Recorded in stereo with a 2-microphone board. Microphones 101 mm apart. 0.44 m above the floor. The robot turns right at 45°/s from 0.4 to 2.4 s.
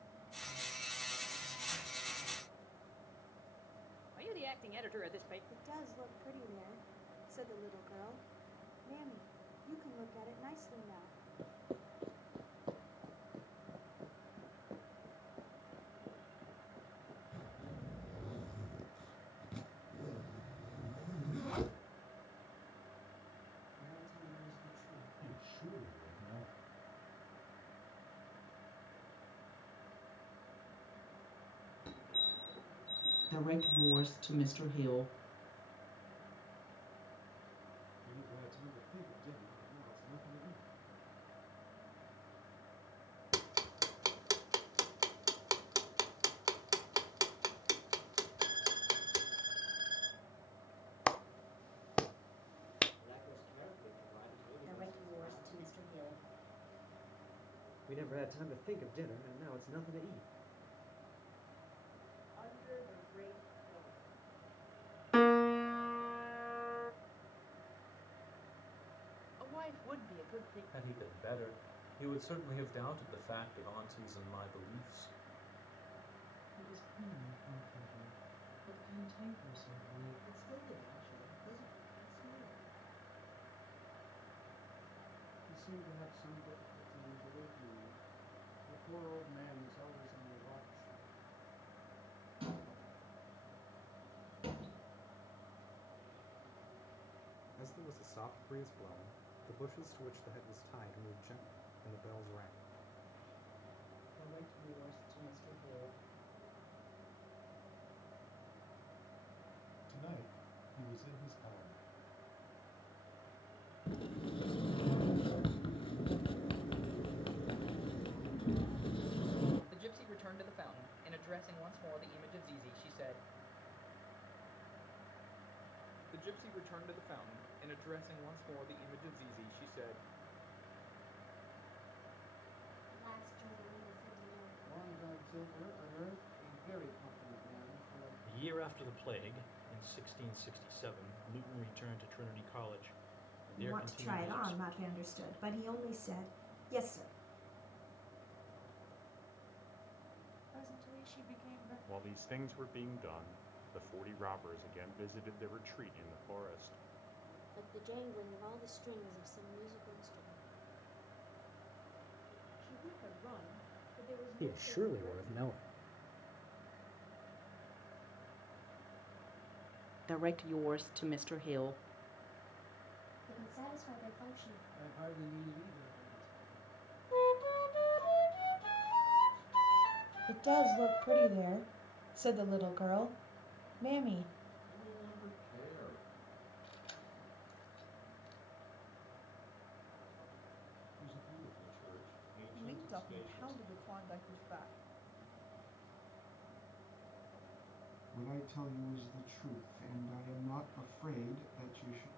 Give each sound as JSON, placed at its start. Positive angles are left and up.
{"t": 4.2, "sound": "a man speaking", "side_deg": -20, "distance_m": 0.9}
{"t": 5.5, "sound": "a woman speaking", "side_deg": -30, "distance_m": 1.3}
{"t": 11.4, "sound": "footsteps", "side_deg": -55, "distance_m": 0.7}
{"t": 17.3, "sound": "a zipper", "side_deg": 10, "distance_m": 4.5}
{"t": 23.8, "sound": "a man speaking", "side_deg": -35, "distance_m": 5.0}
{"t": 25.2, "sound": "a man speaking", "side_deg": -60, "distance_m": 3.5}
{"t": 31.9, "sound": "a fire alarm", "side_deg": 15, "distance_m": 2.5}
{"t": 33.3, "sound": "a woman speaking", "side_deg": 60, "distance_m": 4.5}
{"t": 38.0, "sound": "a man speaking", "side_deg": -55, "distance_m": 4.5}
{"t": 43.3, "sound": "ticking", "side_deg": -40, "distance_m": 1.2}
{"t": 48.4, "sound": "a violin", "side_deg": -50, "distance_m": 0.8}
{"t": 51.1, "sound": "a clap", "side_deg": 10, "distance_m": 0.8}
{"t": 53.0, "sound": "a man speaking", "side_deg": 75, "distance_m": 7.0}
{"t": 54.7, "sound": "a woman speaking", "side_deg": -25, "distance_m": 3.0}
{"t": 57.9, "sound": "a man speaking", "side_deg": -20, "distance_m": 1.4}
{"t": 62.4, "sound": "a woman speaking", "side_deg": -5, "distance_m": 3.5}
{"t": 65.1, "sound": "a piano", "side_deg": 0, "distance_m": 0.5}
{"t": 69.4, "sound": "a woman speaking", "side_deg": -10, "distance_m": 1.8}
{"t": 70.7, "sound": "a man speaking", "side_deg": 35, "distance_m": 2.5}
{"t": 76.6, "sound": "a woman speaking", "side_deg": -55, "distance_m": 4.0}
{"t": 80.2, "sound": "a man speaking", "side_deg": 70, "distance_m": 6.5}
{"t": 85.5, "sound": "a man speaking", "side_deg": 40, "distance_m": 6.0}
{"t": 92.4, "sound": "a door slam", "side_deg": -65, "distance_m": 5.0}
{"t": 97.6, "sound": "a man speaking", "side_deg": 30, "distance_m": 1.1}
{"t": 104.2, "sound": "a woman speaking", "side_deg": 40, "distance_m": 1.6}
{"t": 109.9, "sound": "a man speaking", "side_deg": 70, "distance_m": 2.0}
{"t": 113.9, "sound": "a sliding door", "side_deg": 60, "distance_m": 1.0}
{"t": 119.7, "sound": "a man speaking", "side_deg": -15, "distance_m": 1.6}
{"t": 126.1, "sound": "a man speaking", "side_deg": -20, "distance_m": 1.3}
{"t": 132.9, "sound": "a woman speaking", "side_deg": -45, "distance_m": 5.0}
{"t": 134.7, "sound": "a man speaking", "side_deg": 15, "distance_m": 2.5}
{"t": 138.2, "sound": "a man speaking", "side_deg": 15, "distance_m": 1.4}
{"t": 143.6, "sound": "a woman speaking", "side_deg": -25, "distance_m": 4.5}
{"t": 150.5, "sound": "a woman speaking", "side_deg": 5, "distance_m": 3.0}
{"t": 151.9, "sound": "a man speaking", "side_deg": -20, "distance_m": 0.9}
{"t": 157.6, "sound": "a woman speaking", "side_deg": -40, "distance_m": 1.7}
{"t": 162.6, "sound": "a woman speaking", "side_deg": -5, "distance_m": 2.0}
{"t": 164.4, "sound": "a man speaking", "side_deg": -35, "distance_m": 0.9}
{"t": 170.1, "sound": "a woman speaking", "side_deg": -15, "distance_m": 0.7}
{"t": 173.3, "sound": "a woman speaking", "side_deg": 30, "distance_m": 2.5}
{"t": 174.7, "sound": "a woman speaking", "side_deg": -40, "distance_m": 2.0}
{"t": 177.1, "sound": "a flute", "side_deg": 60, "distance_m": 1.4}
{"t": 180.3, "sound": "a woman speaking", "side_deg": -65, "distance_m": 2.0}
{"t": 184.7, "sound": "a man speaking", "side_deg": 60, "distance_m": 6.5}
{"t": 186.6, "sound": "keys jangling", "side_deg": 65, "distance_m": 2.0}
{"t": 190.9, "sound": "a man speaking", "side_deg": 70, "distance_m": 5.0}
{"t": 192.5, "sound": "a woman speaking", "side_deg": -20, "distance_m": 1.9}
{"t": 198.1, "sound": "a man speaking", "side_deg": 15, "distance_m": 4.5}